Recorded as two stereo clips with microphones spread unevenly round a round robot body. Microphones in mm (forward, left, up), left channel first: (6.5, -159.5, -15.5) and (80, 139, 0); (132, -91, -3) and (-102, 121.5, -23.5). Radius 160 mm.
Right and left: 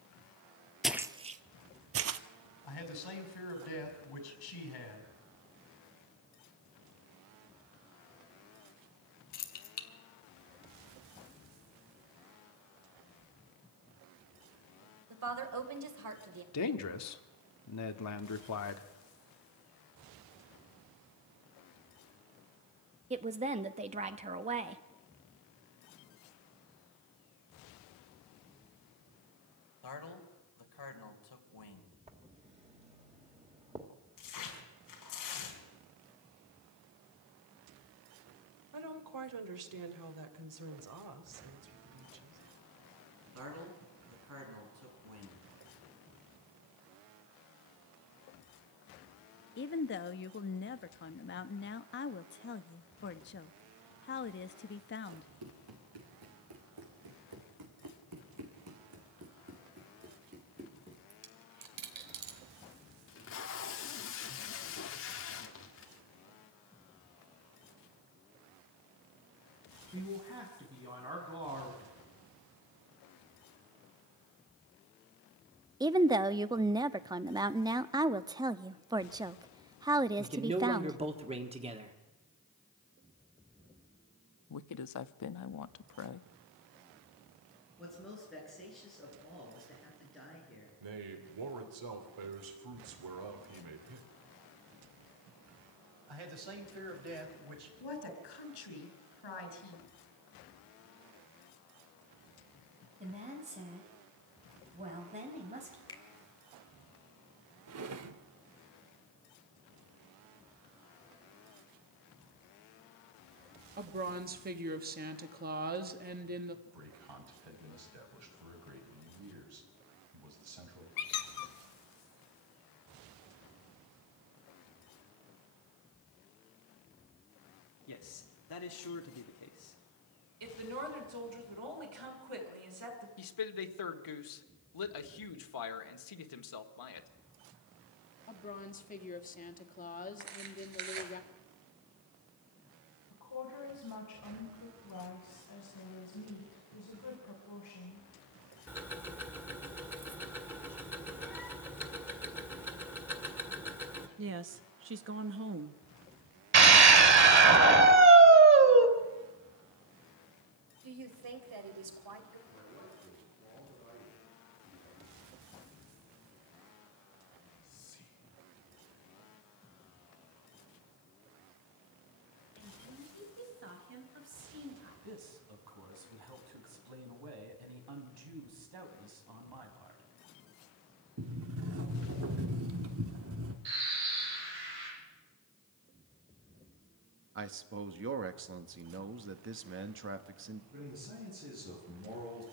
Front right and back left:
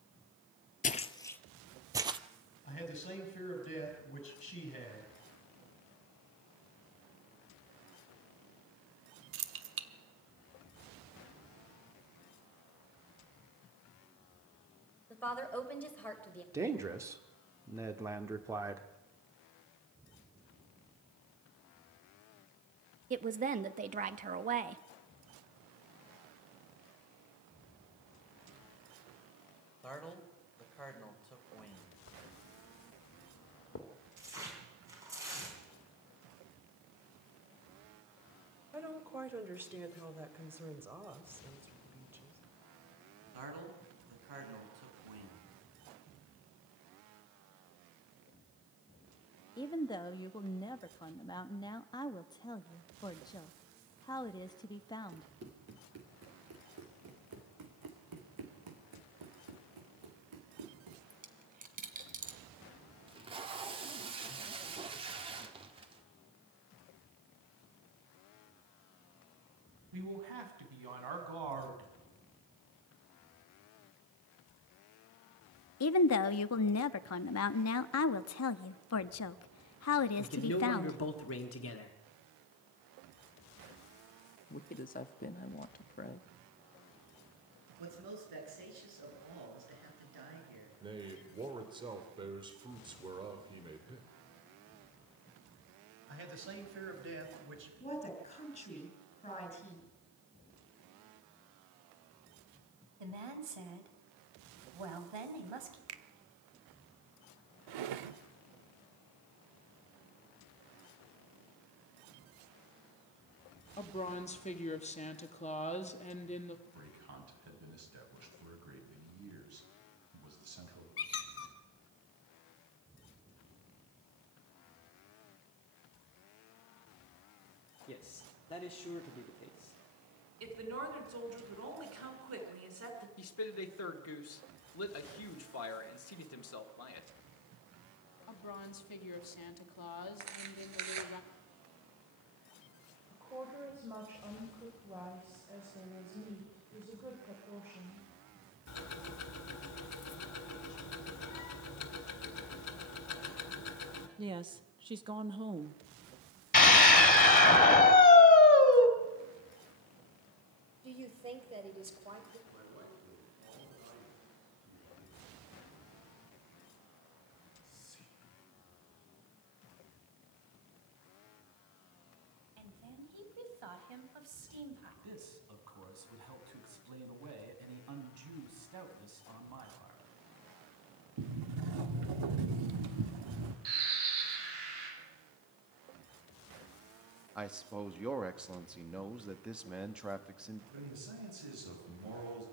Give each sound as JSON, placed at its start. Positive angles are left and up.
{"t": 0.8, "sound": "footsteps", "azimuth_deg": -10, "distance_m": 0.8}
{"t": 2.6, "sound": "a man speaking", "azimuth_deg": -110, "distance_m": 4.5}
{"t": 9.3, "sound": "keys jangling", "azimuth_deg": -170, "distance_m": 1.1}
{"t": 15.1, "sound": "a woman speaking", "azimuth_deg": 45, "distance_m": 3.0}
{"t": 16.5, "sound": "a man speaking", "azimuth_deg": -140, "distance_m": 1.3}
{"t": 23.1, "sound": "a woman speaking", "azimuth_deg": 125, "distance_m": 0.8}
{"t": 29.8, "sound": "a man speaking", "azimuth_deg": -130, "distance_m": 3.0}
{"t": 32.1, "sound": "writing", "azimuth_deg": 5, "distance_m": 2.0}
{"t": 34.2, "sound": "tearing paper", "azimuth_deg": -140, "distance_m": 4.5}
{"t": 38.7, "sound": "a woman speaking", "azimuth_deg": 55, "distance_m": 2.5}
{"t": 43.3, "sound": "a man speaking", "azimuth_deg": 125, "distance_m": 6.5}
{"t": 49.6, "sound": "a woman speaking", "azimuth_deg": -120, "distance_m": 0.7}
{"t": 55.1, "sound": "running footsteps", "azimuth_deg": 80, "distance_m": 4.5}
{"t": 61.1, "sound": "a dropped coin", "azimuth_deg": 70, "distance_m": 2.0}
{"t": 63.1, "sound": "tape being pulled", "azimuth_deg": -150, "distance_m": 1.5}
{"t": 69.9, "sound": "a man speaking", "azimuth_deg": 155, "distance_m": 5.0}
{"t": 75.8, "sound": "a woman speaking", "azimuth_deg": 0, "distance_m": 0.8}
{"t": 80.2, "sound": "a man speaking", "azimuth_deg": 5, "distance_m": 1.5}
{"t": 84.5, "sound": "a woman speaking", "azimuth_deg": -105, "distance_m": 0.8}
{"t": 87.8, "sound": "a man speaking", "azimuth_deg": 165, "distance_m": 7.5}
{"t": 90.8, "sound": "a man speaking", "azimuth_deg": 65, "distance_m": 3.0}
{"t": 96.1, "sound": "a man speaking", "azimuth_deg": 85, "distance_m": 4.5}
{"t": 97.8, "sound": "a woman speaking", "azimuth_deg": -115, "distance_m": 5.5}
{"t": 103.0, "sound": "a woman speaking", "azimuth_deg": 145, "distance_m": 3.5}
{"t": 105.9, "sound": "a finger snap", "azimuth_deg": 180, "distance_m": 1.0}
{"t": 107.7, "sound": "a drawer", "azimuth_deg": 125, "distance_m": 1.0}
{"t": 113.8, "sound": "a woman speaking", "azimuth_deg": 25, "distance_m": 1.4}
{"t": 116.7, "sound": "a man speaking", "azimuth_deg": 95, "distance_m": 5.5}
{"t": 121.0, "sound": "a squeak", "azimuth_deg": -90, "distance_m": 1.7}
{"t": 127.9, "sound": "a man speaking", "azimuth_deg": -115, "distance_m": 1.6}
{"t": 130.4, "sound": "a woman speaking", "azimuth_deg": 90, "distance_m": 6.5}
{"t": 133.2, "sound": "a man speaking", "azimuth_deg": -90, "distance_m": 1.7}
{"t": 138.3, "sound": "a woman speaking", "azimuth_deg": -45, "distance_m": 1.6}
{"t": 140.2, "sound": "tearing paper", "azimuth_deg": 100, "distance_m": 2.5}
{"t": 143.1, "sound": "a woman speaking", "azimuth_deg": -140, "distance_m": 3.5}
{"t": 148.7, "sound": "ticking", "azimuth_deg": -5, "distance_m": 2.0}
{"t": 154.2, "sound": "a woman speaking", "azimuth_deg": 80, "distance_m": 0.9}
{"t": 156.5, "sound": "a scream", "azimuth_deg": 25, "distance_m": 3.5}
{"t": 160.8, "sound": "a woman speaking", "azimuth_deg": 65, "distance_m": 3.5}
{"t": 162.5, "sound": "a man speaking", "azimuth_deg": 135, "distance_m": 7.5}
{"t": 167.6, "sound": "whispering", "azimuth_deg": -130, "distance_m": 5.0}
{"t": 172.6, "sound": "a woman speaking", "azimuth_deg": 135, "distance_m": 3.5}
{"t": 175.0, "sound": "a man speaking", "azimuth_deg": 105, "distance_m": 4.0}
{"t": 181.2, "sound": "a sliding door", "azimuth_deg": 125, "distance_m": 1.3}
{"t": 183.7, "sound": "a bird", "azimuth_deg": 135, "distance_m": 9.0}
{"t": 187.3, "sound": "a man speaking", "azimuth_deg": 60, "distance_m": 1.1}
{"t": 190.7, "sound": "a man speaking", "azimuth_deg": 140, "distance_m": 10.0}